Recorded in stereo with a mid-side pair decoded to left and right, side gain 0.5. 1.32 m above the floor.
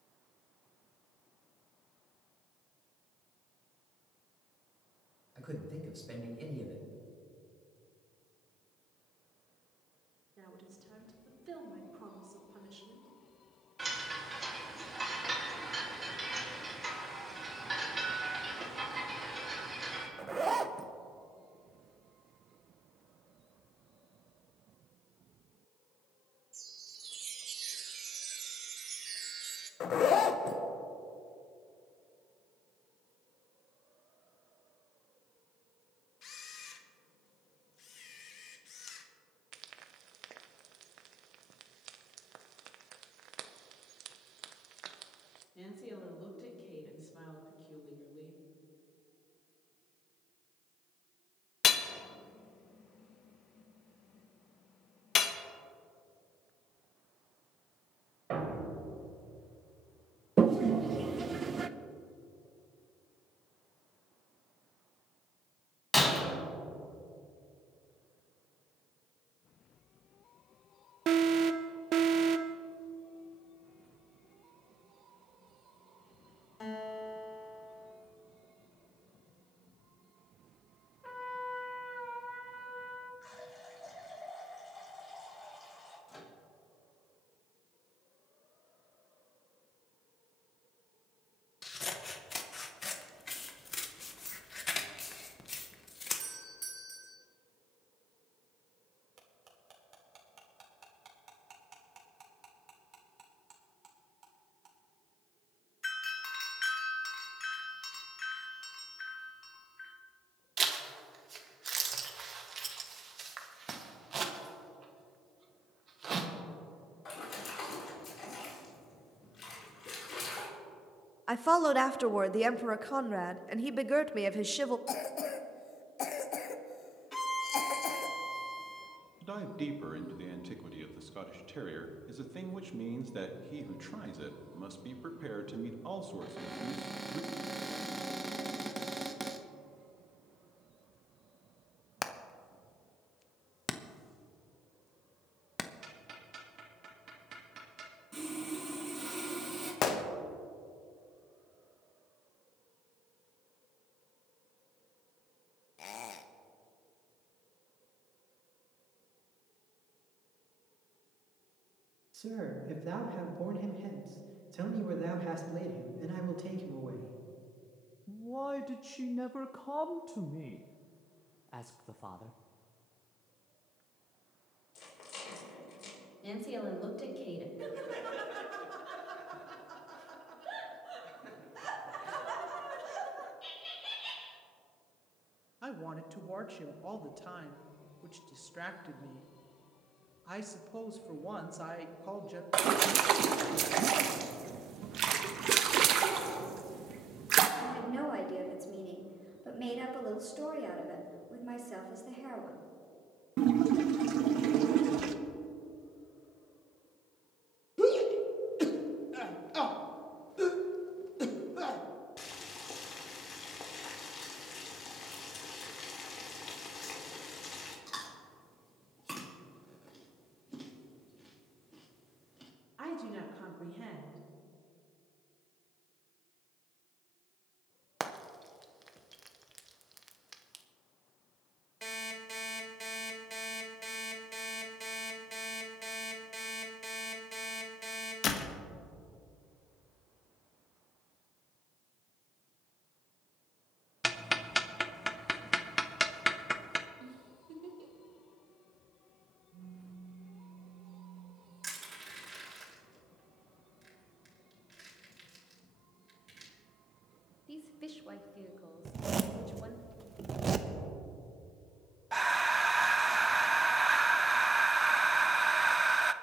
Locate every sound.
5.3 s a man speaking: 15° right, 5 m
10.4 s a woman speaking: 45° right, 3 m
13.8 s a chime: 20° right, 4 m
20.2 s a zipper: 25° right, 0.8 m
26.5 s a chime: 45° right, 1.0 m
29.8 s a zipper: 60° left, 0.8 m
36.2 s a camera shutter: 60° left, 1.2 m
39.5 s frying: 65° right, 0.7 m
45.5 s a woman speaking: 20° left, 3.5 m
51.6 s hammering: 55° left, 0.9 m
58.3 s a thud: 60° right, 3 m
60.4 s a toilet flushing: 35° right, 0.6 m
65.9 s breaking glass: 15° left, 3 m
71.1 s an alarm: 60° right, 0.5 m
76.6 s a guitar: 35° left, 3 m
81.0 s a trumpet: straight ahead, 1.6 m
83.2 s a running tap: 25° left, 4.5 m
86.1 s a microwave: 20° left, 3 m
91.6 s scissors: 30° left, 1.4 m
96.2 s a doorbell: 50° right, 3.5 m
99.2 s cutlery clinking: 45° right, 2.5 m
105.8 s a doorbell: 30° left, 1.9 m
110.6 s a zipper: 40° right, 1.7 m
117.0 s a splash: 50° left, 3.5 m
121.3 s a woman speaking: 10° right, 0.5 m
124.9 s a cough: 60° left, 1.1 m
127.1 s a violin: 15° left, 1.4 m
129.2 s a man speaking: 35° right, 1.6 m
136.2 s a cupboard door: 10° right, 1.1 m
142.0 s hammering: 35° left, 0.8 m
145.8 s ticking: 55° right, 2.5 m
148.1 s sawing: 15° right, 4.5 m
149.8 s a gunshot: 60° left, 1.1 m
155.8 s a squeak: 60° left, 0.8 m
162.1 s a man speaking: 55° right, 3 m
168.1 s a man speaking: 5° left, 0.5 m
174.8 s a rattle: 65° left, 3.5 m
176.2 s a woman speaking: 15° left, 5 m
177.6 s laughter: 50° right, 2 m
183.4 s laughter: 20° left, 1.6 m
185.6 s a woman speaking: 10° right, 1.5 m
192.5 s a splash: 65° right, 1.0 m
197.6 s a woman speaking: 15° right, 4 m
203.4 s a splash: 70° right, 0.6 m
207.8 s a shout: 5° left, 2 m
212.2 s boiling: 50° left, 2 m
217.9 s chewing: 5° right, 3 m
222.8 s a woman speaking: 35° right, 2 m
228.0 s frying: 15° right, 1.0 m
231.8 s an alarm clock: 15° right, 3.5 m
238.2 s a door slam: 55° left, 1.2 m
244.0 s ticking: 5° left, 0.8 m
247.0 s a giggle: 65° right, 1.7 m
249.5 s a pop: 60° right, 1.1 m
251.6 s crushing: 25° right, 4 m
257.5 s a woman speaking: 10° right, 2 m
258.9 s a zipper: 35° right, 0.8 m
262.1 s breathing: 20° right, 0.5 m